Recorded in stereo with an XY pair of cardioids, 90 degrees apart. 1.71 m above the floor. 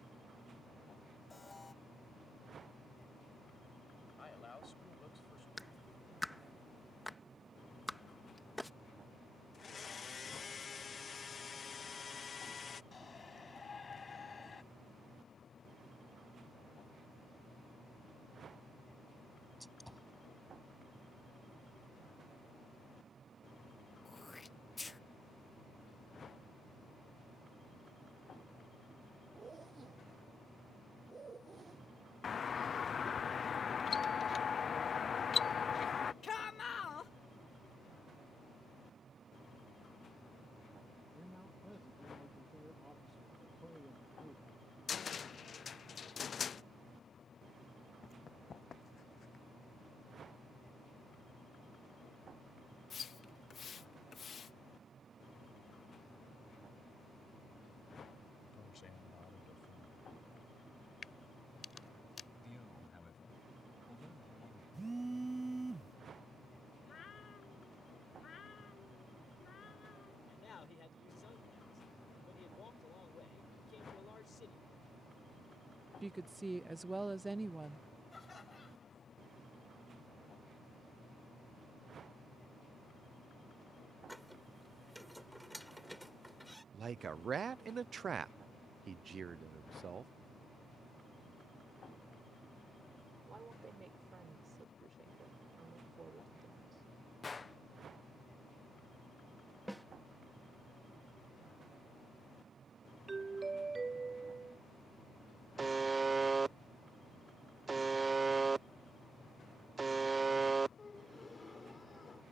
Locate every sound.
1.3 s an alarm: 25° left
4.2 s a man speaking: 35° left
5.6 s a clap: 5° left
9.5 s a blender: 45° left
12.9 s a shout: 40° left
19.6 s a gunshot: straight ahead
24.1 s throat clearing: 25° left
29.3 s a zipper: 40° right
32.2 s a doorbell: 50° left
36.2 s a shout: 50° left
41.1 s a man speaking: straight ahead
44.9 s a cupboard door: 50° left
48.0 s running footsteps: 45° left
52.9 s a splash: 55° left
58.5 s a man speaking: 50° left
61.0 s a crack: 45° left
62.4 s a man speaking: 5° left
64.7 s a phone buzzing: 25° right
66.8 s a cat meowing: 55° left
70.3 s a man speaking: 50° left
76.0 s a woman speaking: 20° right
78.1 s laughter: 30° left
84.1 s a squeak: straight ahead
86.7 s a man speaking: 50° right
93.3 s a woman speaking: 40° right
97.2 s a gunshot: 35° left
99.7 s a snare drum: 5° right
103.1 s a doorbell: 30° right
105.6 s a buzzer: 30° right
110.8 s a gasp: 30° left